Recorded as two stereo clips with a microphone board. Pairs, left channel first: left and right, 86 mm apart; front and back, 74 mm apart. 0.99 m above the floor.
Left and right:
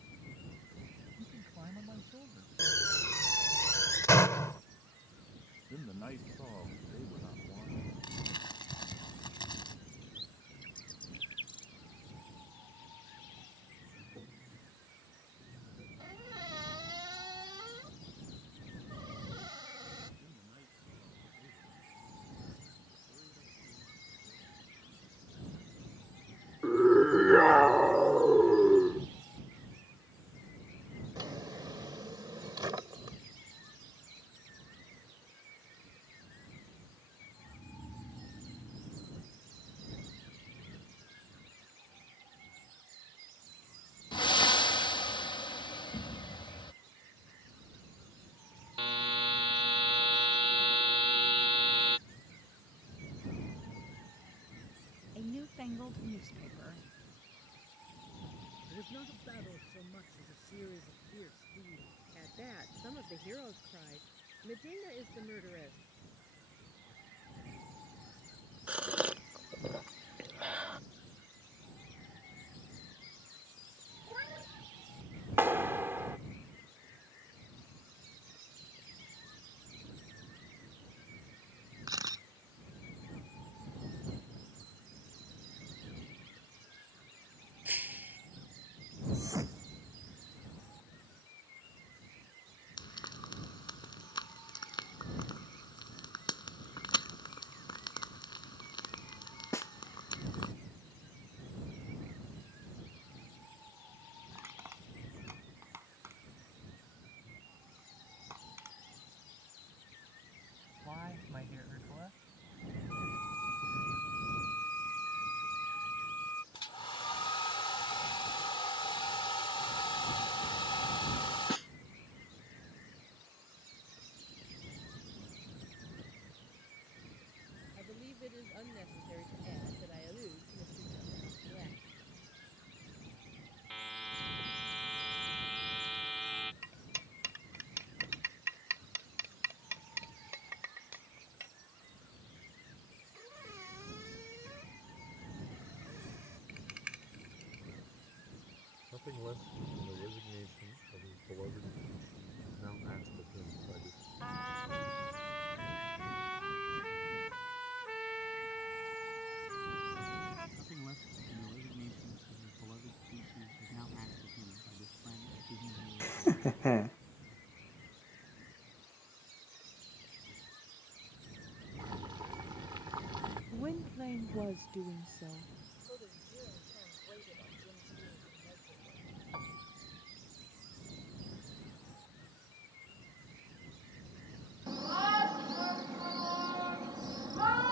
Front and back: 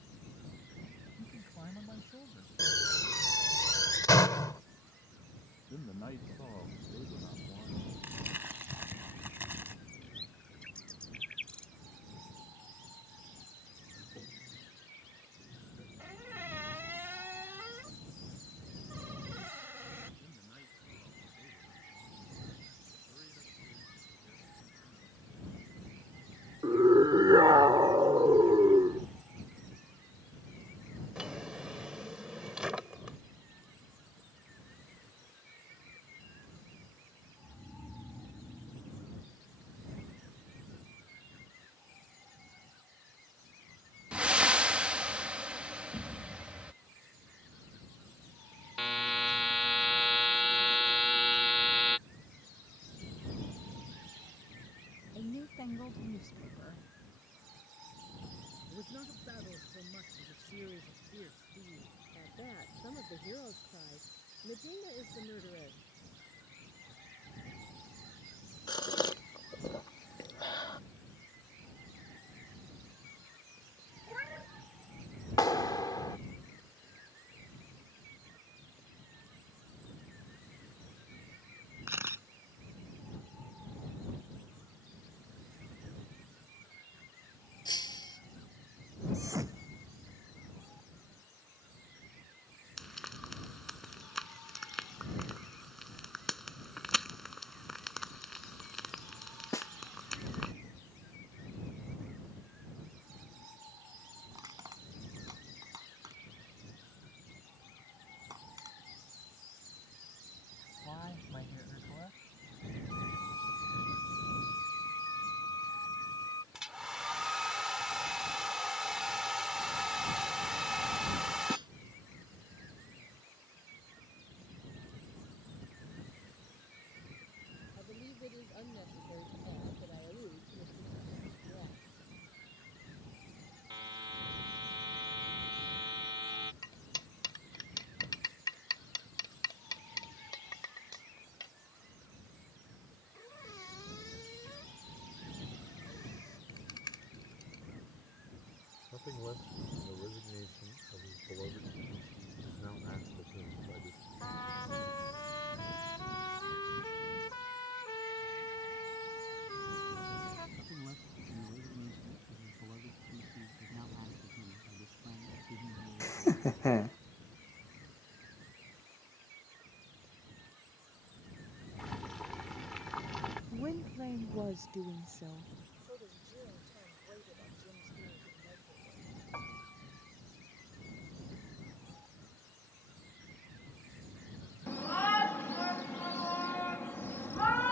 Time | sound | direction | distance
1.2 | a man speaking | 45° right | ?
2.6 | a door slam | 35° left | ?
5.7 | a man speaking | 20° left | ?
8.0 | crumpling | 120° left | ?
9.9 | a bird | 75° left | ?
13.9 | a drawer | 50° right | ?
16.0 | a squeak | 120° right | ?
20.2 | a man speaking | 85° right | ?
26.6 | a scream | 175° right | ?
31.1 | a drawer | 105° right | ?
37.4 | snoring | 50° left | ?
44.1 | breathing | 105° left | ?
48.8 | a buzzer | 90° right | ?
55.1 | a woman speaking | 5° right | ?
58.7 | a man speaking | 135° left | ?
62.1 | a woman speaking | 10° right | ?
68.7 | a gasp | 15° right | ?
74.1 | a cat meowing | 120° right | ?
75.4 | a clap | 25° right | ?
81.9 | a camera shutter | 130° right | ?
87.7 | breaking glass | 20° right | ?
89.1 | a thud | 140° right | ?
92.8 | frying | 85° left | ?
99.5 | a snare drum | 40° left | ?
104.3 | crushing | 150° right | ?
110.8 | a man speaking | 20° right | ?
112.9 | a violin | 25° left | ?
116.5 | a hair dryer | 100° left | ?
121.5 | a snare drum | straight behind | ?
127.8 | a woman speaking | 10° right | ?
133.7 | a buzzer | straight behind | ?
136.6 | cutlery clinking | 30° right | ?
140.9 | a finger snap | 155° right | ?
143.1 | a squeak | 35° right | ?
146.5 | a rattle | 15° right | ?
148.9 | a man speaking | 35° right | ?
154.2 | a trumpet | 10° right | ?
160.6 | a man speaking | 175° left | ?
166.0 | laughter | 35° left | ?
171.8 | boiling | 85° right | ?
173.5 | a woman speaking | 150° right | ?
175.8 | a woman speaking | 150° left | ?
179.3 | a piano | 60° right | ?
184.7 | a shout | 60° right | ?